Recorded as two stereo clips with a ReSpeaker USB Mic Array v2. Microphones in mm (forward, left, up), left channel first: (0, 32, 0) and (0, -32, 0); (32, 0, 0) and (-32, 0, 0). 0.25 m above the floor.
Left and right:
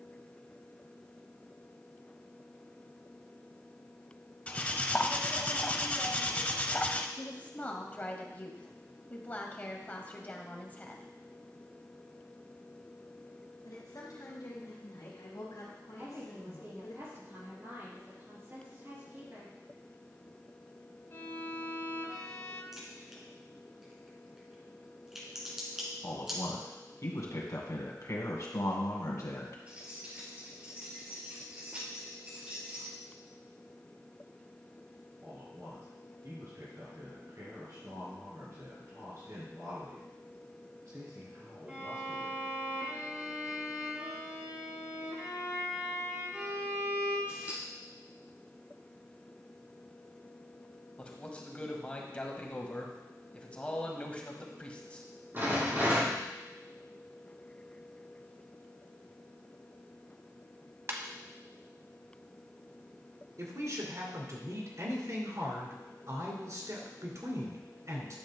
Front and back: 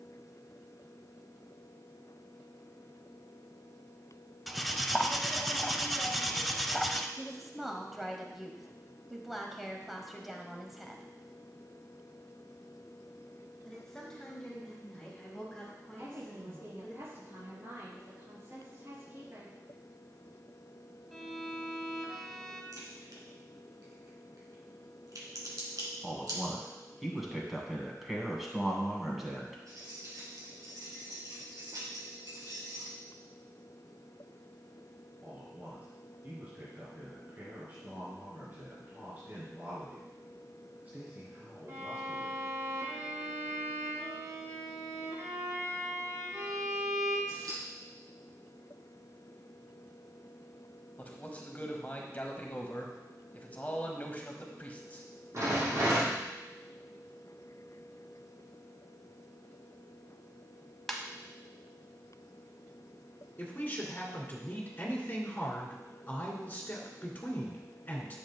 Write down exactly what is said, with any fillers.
He was a small, dried up youth, with black hair plastered down on his head. But it's sometime during that night I woke up quite everything was being impressed upon my mind as upon sensitized paper. All at once, he was picked up in a pair of strong arms and... All at once, he was picked up in a pair of strong arms and tossed in bodily. Stacy howled lustily. But what's the good of my galloping over, if it's all a notion of the priest's? If we should happen to meet anything hard, I will step between and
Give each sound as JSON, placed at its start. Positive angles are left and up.
{"t": 4.5, "sound": "cutlery clinking", "azimuth_deg": 90, "distance_m": 0.6}
{"t": 7.2, "sound": "a woman speaking", "azimuth_deg": 95, "distance_m": 1.1}
{"t": 13.6, "sound": "a woman speaking", "azimuth_deg": 80, "distance_m": 2.5}
{"t": 16.0, "sound": "a woman speaking", "azimuth_deg": -135, "distance_m": 5.0}
{"t": 21.1, "sound": "a violin", "azimuth_deg": 90, "distance_m": 1.6}
{"t": 22.7, "sound": "a crack", "azimuth_deg": -175, "distance_m": 2.5}
{"t": 26.0, "sound": "a man speaking", "azimuth_deg": 90, "distance_m": 2.0}
{"t": 29.7, "sound": "keys jangling", "azimuth_deg": -155, "distance_m": 3.5}
{"t": 35.2, "sound": "a man speaking", "azimuth_deg": -120, "distance_m": 3.0}
{"t": 41.7, "sound": "a violin", "azimuth_deg": -155, "distance_m": 3.0}
{"t": 47.3, "sound": "scissors", "azimuth_deg": -155, "distance_m": 5.0}
{"t": 51.0, "sound": "a man speaking", "azimuth_deg": 35, "distance_m": 1.4}
{"t": 55.3, "sound": "a rattle", "azimuth_deg": -145, "distance_m": 4.0}
{"t": 60.9, "sound": "a ringtone", "azimuth_deg": -85, "distance_m": 1.2}
{"t": 63.4, "sound": "a woman speaking", "azimuth_deg": -65, "distance_m": 2.5}